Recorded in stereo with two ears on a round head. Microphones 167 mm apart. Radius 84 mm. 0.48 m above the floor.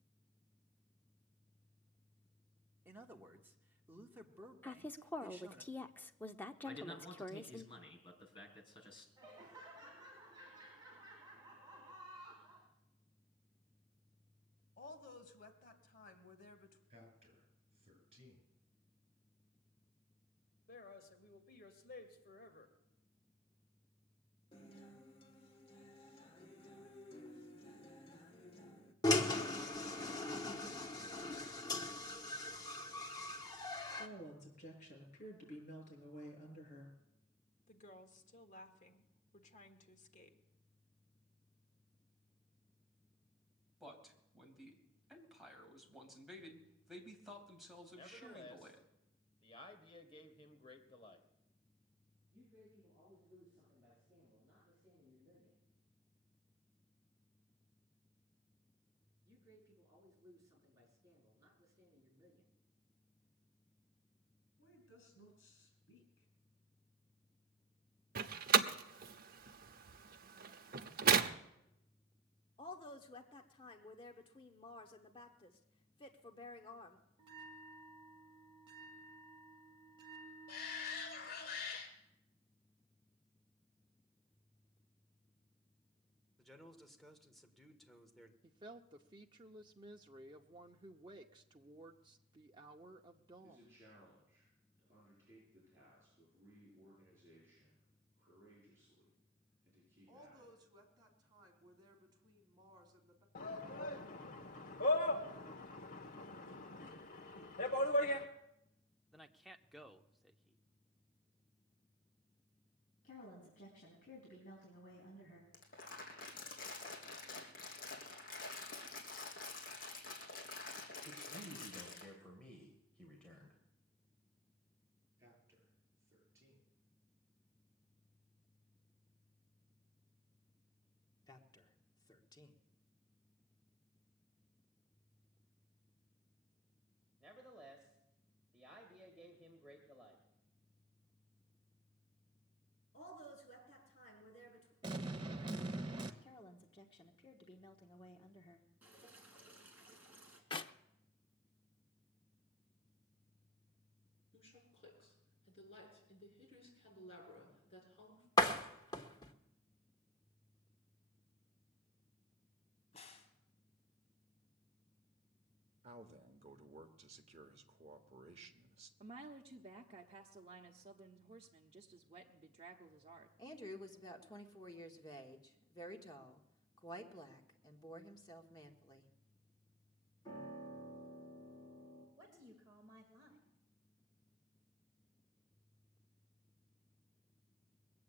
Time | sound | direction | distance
2.9 | a man speaking | 10° right (ahead or behind) | 1.2 m
4.6 | a woman speaking | 10° left (ahead or behind) | 0.7 m
6.7 | a man speaking | 30° left (ahead or behind) | 4 m
9.2 | laughter | 25° right (ahead or behind) | 3 m
14.8 | a woman speaking | 45° left (ahead or behind) | 2.5 m
16.9 | a man speaking | 30° right (ahead or behind) | 7.5 m
20.7 | a man speaking | 50° left (ahead or behind) | 2.5 m
24.5 | a guitar | 30° left (ahead or behind) | 1.8 m
29.0 | a drill | 20° left (ahead or behind) | 1.3 m
34.0 | a woman speaking | 40° left (ahead or behind) | 6.5 m
37.7 | a woman speaking | 40° left (ahead or behind) | 1.5 m
43.8 | a man speaking | centre (ahead or behind) | 3 m
47.9 | a man speaking | 30° left (ahead or behind) | 2 m
52.3 | a man speaking | 10° right (ahead or behind) | 9.5 m
59.2 | a man speaking | 20° right (ahead or behind) | 5.5 m
64.6 | a woman speaking | 70° left (ahead or behind) | 4 m
68.2 | a door slam | 50° right (ahead or behind) | 0.8 m
72.6 | a woman speaking | 30° left (ahead or behind) | 1.0 m
77.2 | a bell | 25° right (ahead or behind) | 1.7 m
80.5 | a shout | 50° left (ahead or behind) | 1.7 m
86.4 | a man speaking | centre (ahead or behind) | 1.7 m
88.4 | a woman speaking | 25° right (ahead or behind) | 0.7 m
93.4 | a man speaking | 15° right (ahead or behind) | 8 m
100.1 | a woman speaking | 25° right (ahead or behind) | 3.5 m
103.3 | a shout | 50° left (ahead or behind) | 1.1 m
109.1 | a man speaking | centre (ahead or behind) | 0.7 m
113.0 | a woman speaking | 45° left (ahead or behind) | 4.5 m
115.5 | crumpling | 45° left (ahead or behind) | 3.5 m
121.0 | a man speaking | 5° left (ahead or behind) | 2.5 m
125.2 | a man speaking | 15° right (ahead or behind) | 8 m
131.3 | a man speaking | 20° left (ahead or behind) | 1.3 m
137.2 | a man speaking | 5° right (ahead or behind) | 2 m
142.9 | a woman speaking | 40° left (ahead or behind) | 7 m
144.8 | an explosion | 25° right (ahead or behind) | 1.1 m
146.2 | a woman speaking | 30° left (ahead or behind) | 1.2 m
148.8 | dripping | 10° right (ahead or behind) | 2.5 m
150.5 | a clap | 25° left (ahead or behind) | 0.6 m
154.3 | a woman speaking | 30° left (ahead or behind) | 8 m
158.4 | a door slam | 20° left (ahead or behind) | 1.1 m
162.9 | a crack | 35° left (ahead or behind) | 2 m
165.8 | a man speaking | 35° right (ahead or behind) | 1.3 m
169.0 | a woman speaking | 30° right (ahead or behind) | 1.1 m
173.4 | a woman speaking | 20° left (ahead or behind) | 1.4 m
180.2 | a piano | 20° left (ahead or behind) | 8.5 m
182.2 | a woman speaking | 20° right (ahead or behind) | 2.5 m